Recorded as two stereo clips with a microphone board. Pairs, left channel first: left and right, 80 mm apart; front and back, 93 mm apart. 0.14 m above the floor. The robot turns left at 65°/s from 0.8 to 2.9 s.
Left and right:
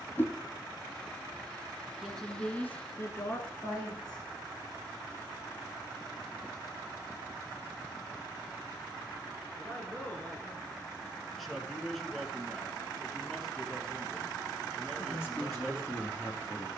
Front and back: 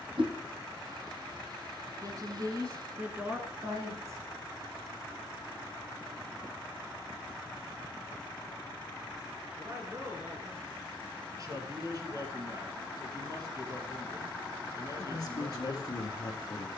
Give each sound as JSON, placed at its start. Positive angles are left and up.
{"t": 0.2, "sound": "a whoosh", "azimuth_deg": 160, "distance_m": 3.0}
{"t": 2.0, "sound": "a woman speaking", "azimuth_deg": -175, "distance_m": 1.5}
{"t": 3.6, "sound": "a woman speaking", "azimuth_deg": 150, "distance_m": 4.5}
{"t": 9.6, "sound": "a man speaking", "azimuth_deg": 155, "distance_m": 1.9}
{"t": 11.3, "sound": "a man speaking", "azimuth_deg": 180, "distance_m": 2.0}
{"t": 15.0, "sound": "a man speaking", "azimuth_deg": 35, "distance_m": 3.0}